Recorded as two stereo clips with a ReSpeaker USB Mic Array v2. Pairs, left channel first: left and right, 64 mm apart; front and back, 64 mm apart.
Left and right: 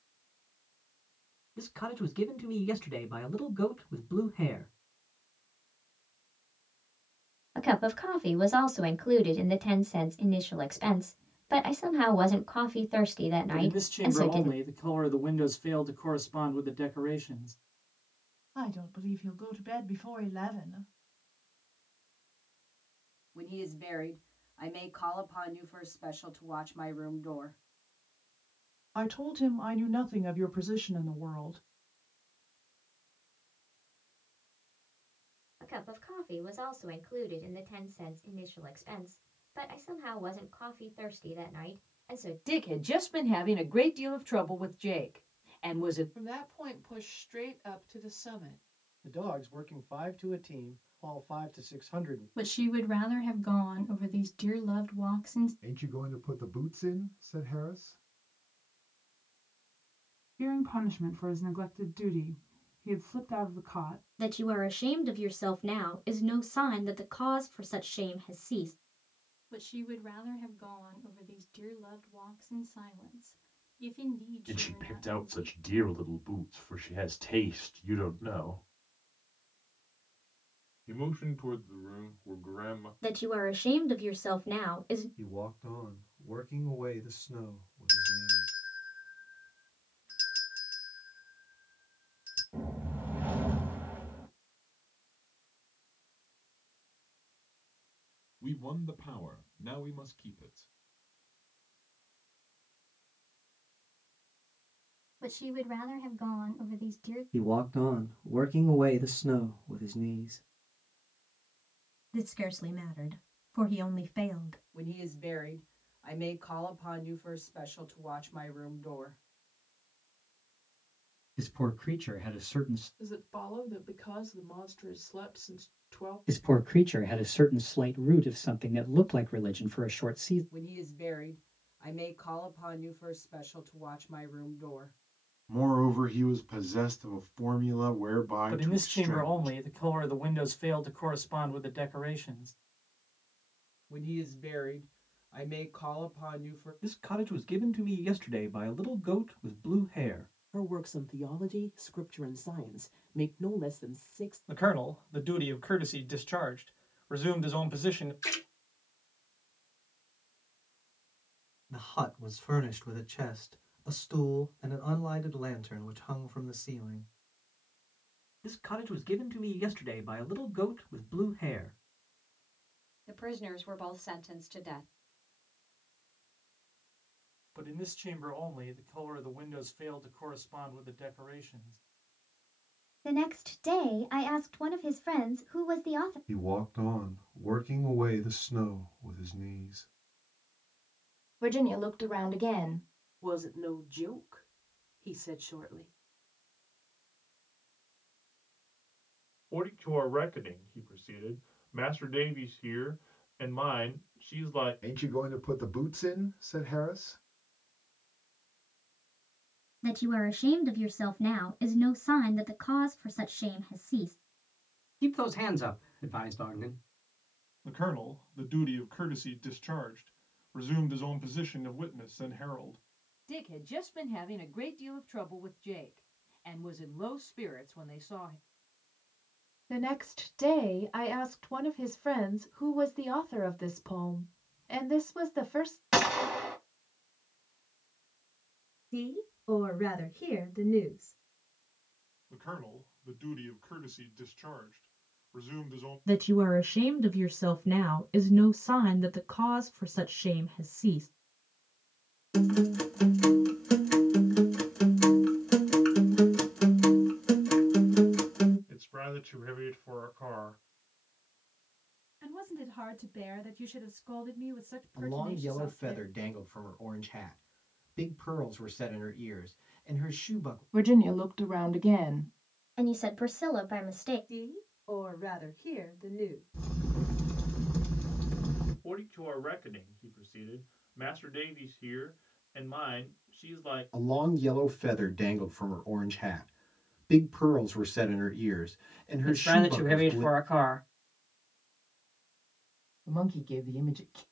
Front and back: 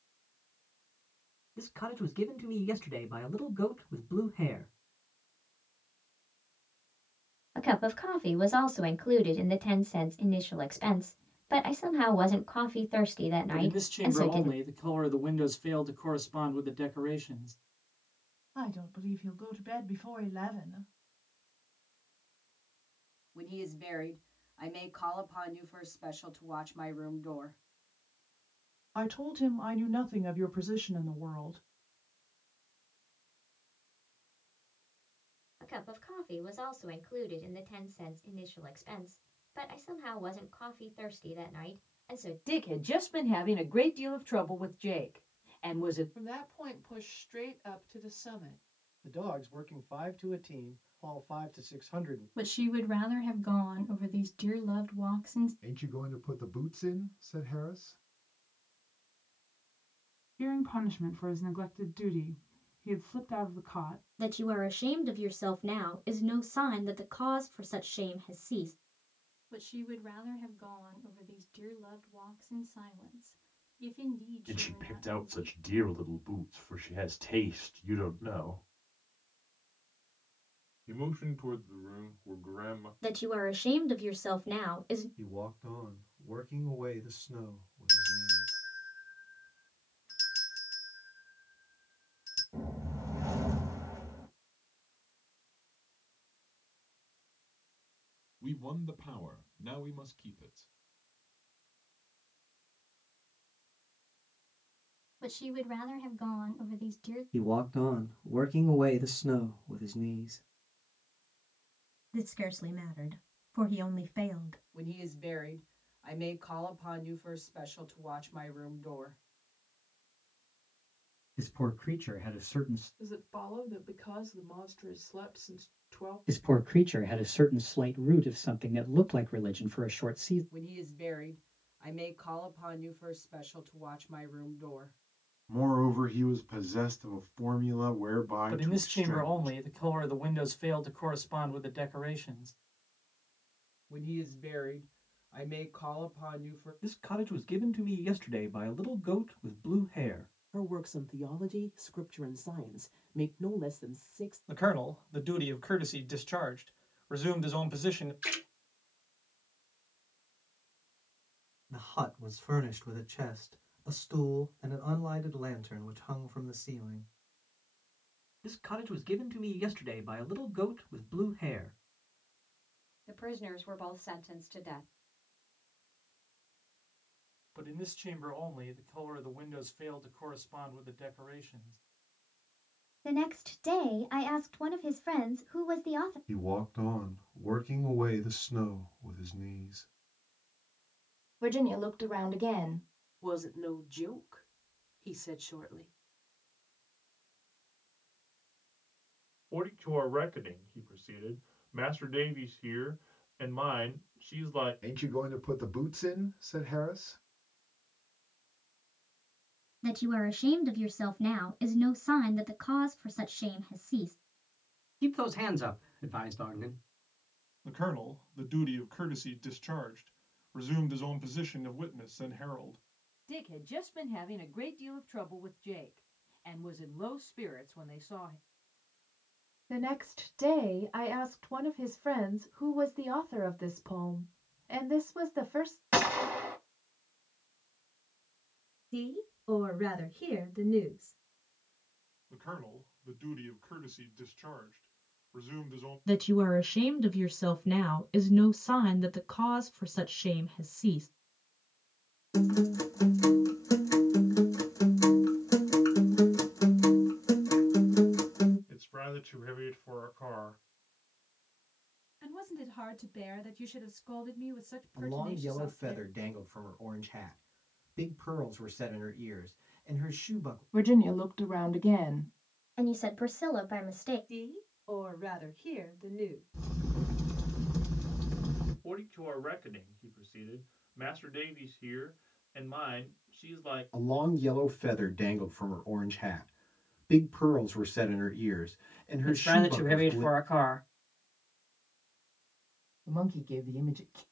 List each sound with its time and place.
1.6 s a man speaking: 15° left, 1.6 m
7.5 s a woman speaking: 20° right, 1.0 m
13.5 s a man speaking: 90° left, 1.8 m
18.6 s a woman speaking: 165° right, 1.1 m
23.4 s a woman speaking: 95° left, 1.7 m
28.9 s a woman speaking: 140° right, 1.0 m
35.6 s a woman speaking: 70° right, 1.2 m
42.5 s a woman speaking: 20° right, 1.1 m
46.1 s a woman speaking: 30° right, 1.3 m
49.0 s a man speaking: 130° right, 1.0 m
52.4 s a woman speaking: 170° left, 1.3 m
55.6 s a man speaking: 65° right, 1.4 m
60.4 s a woman speaking: 65° right, 1.3 m
64.2 s a woman speaking: 170° left, 1.8 m
69.5 s a woman speaking: 155° left, 1.6 m
74.5 s a man speaking: 145° left, 1.6 m
80.9 s a man speaking: 145° left, 1.5 m
83.0 s a woman speaking: 95° left, 1.7 m
85.2 s a man speaking: 120° left, 1.6 m
87.9 s a doorbell: 105° right, 2 m
92.5 s a whoosh: 150° right, 0.9 m
98.4 s a man speaking: 110° left, 2 m
105.2 s a woman speaking: 75° right, 1.4 m
107.3 s a man speaking: 90° right, 1.6 m
112.1 s a woman speaking: 175° right, 1.9 m
114.7 s a woman speaking: 100° left, 1.5 m
121.4 s a man speaking: straight ahead, 1.3 m
123.0 s a woman speaking: 50° left, 1.2 m
126.3 s a man speaking: 155° left, 1.1 m
130.5 s a woman speaking: 110° left, 1.6 m
135.5 s a man speaking: 160° right, 1.5 m
138.5 s a man speaking: 60° left, 1.1 m
143.9 s a woman speaking: 30° left, 1.6 m
146.8 s a man speaking: 35° right, 1.1 m
150.5 s a woman speaking: 135° left, 1.1 m
154.5 s a man speaking: 70° left, 1.2 m
158.2 s a splash: 120° left, 1.3 m
161.7 s a man speaking: 160° left, 1.5 m
168.4 s a man speaking: 125° left, 2.0 m
173.1 s a woman speaking: 20° left, 1.2 m
177.6 s a man speaking: 130° right, 1.2 m
183.1 s a woman speaking: 40° left, 1.1 m
186.3 s a man speaking: 60° right, 1.3 m
191.4 s a woman speaking: 145° left, 1.7 m
193.2 s a woman speaking: 85° right, 1.1 m
199.5 s a man speaking: 135° left, 1.5 m
204.8 s a man speaking: 130° left, 2.0 m
209.8 s a woman speaking: 110° left, 2 m
215.0 s a man speaking: 135° left, 1.8 m
217.7 s a man speaking: 90° left, 1.1 m
223.3 s a woman speaking: 35° left, 1.7 m
229.7 s a woman speaking: 160° left, 1.2 m
235.9 s a gunshot: 165° right, 1.3 m
238.9 s a woman speaking: 105° left, 1.9 m
242.3 s a man speaking: 145° right, 1.4 m
246.1 s a woman speaking: 85° right, 1.5 m
252.3 s a guitar: 10° left, 0.8 m
258.7 s a man speaking: 45° right, 1.2 m
262.2 s a woman speaking: 70° right, 1.8 m
265.0 s a man speaking: 160° left, 1.6 m
270.7 s a woman speaking: 20° right, 1.2 m
272.8 s a woman speaking: 25° right, 1.4 m
274.3 s a woman speaking: 105° left, 1.5 m
276.5 s a crack: 120° left, 1.6 m
278.8 s a man speaking: 70° left, 1.4 m
283.9 s a man speaking: 5° right, 1.0 m
289.2 s a man speaking: 10° right, 1.0 m
293.1 s a woman speaking: 175° left, 1.1 m